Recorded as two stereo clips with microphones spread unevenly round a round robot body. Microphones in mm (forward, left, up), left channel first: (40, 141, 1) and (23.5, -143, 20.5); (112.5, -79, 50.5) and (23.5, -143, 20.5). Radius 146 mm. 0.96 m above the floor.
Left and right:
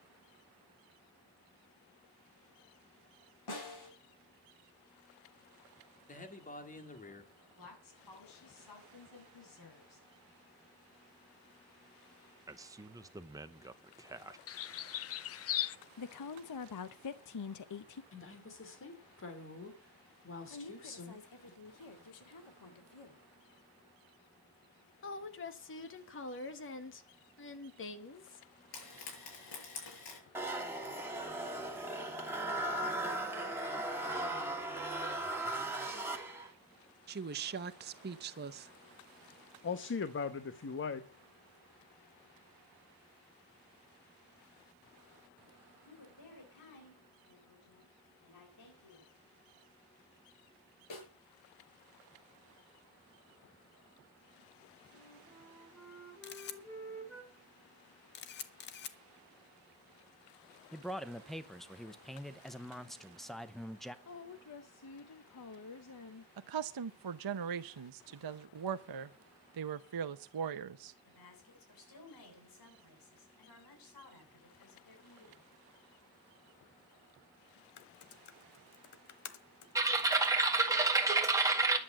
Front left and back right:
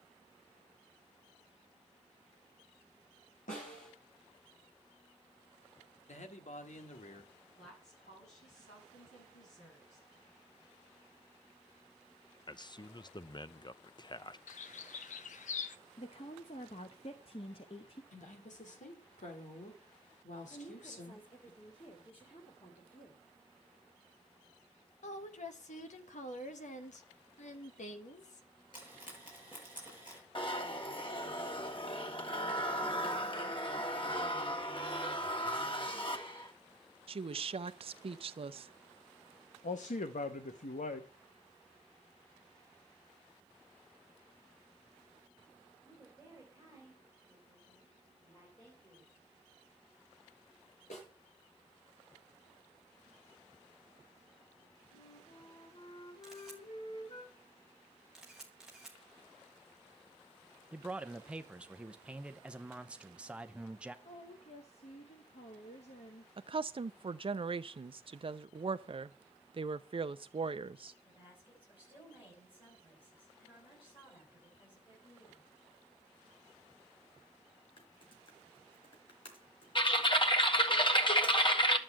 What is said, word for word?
The heavy body in the rear. Wax polishes, softens, and preserves. As soon as the men got attacked. The cones are about fifteen to eighteen. And I was asleep driving whilst you so. Everything here. You should have a point of view. Oh, dress suit and colors and and things. She was shocked, speechless. I'll see about it if you like. We brought him the papers where he was painted as a monster beside whom Jack... Accustomed for generations to desert warfare, they were fearless warriors. Baskets are still made in some places and are much sought after because of their beauty.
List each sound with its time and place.
3.5 s a snare drum: 70° left, 9.5 m
6.1 s a man speaking: 25° left, 2 m
7.6 s a woman speaking: 80° left, 8 m
12.5 s a man speaking: 15° right, 0.9 m
14.5 s a bird: 45° left, 0.6 m
16.0 s a woman speaking: 95° left, 0.8 m
18.1 s a woman speaking: 45° left, 3.5 m
20.5 s a woman speaking: 100° left, 2.5 m
25.0 s a woman speaking: 45° left, 1.8 m
28.7 s frying: 105° left, 8.5 m
30.4 s a zipper: 10° right, 2.5 m
37.1 s a woman speaking: 150° right, 0.6 m
39.6 s a man speaking: 40° left, 0.9 m
45.8 s a woman speaking: 115° left, 4 m
50.9 s a snare drum: 75° left, 6.5 m
54.9 s a flute: 5° left, 5 m
56.2 s a camera shutter: 135° left, 1.0 m
60.7 s a man speaking: 170° left, 0.7 m
64.0 s a woman speaking: 75° left, 1.1 m
66.4 s a woman speaking: 110° right, 0.6 m
71.0 s a woman speaking: 105° left, 9 m
77.8 s typing on a keyboard: 75° left, 1.2 m
79.8 s typing on a keyboard: 15° right, 2 m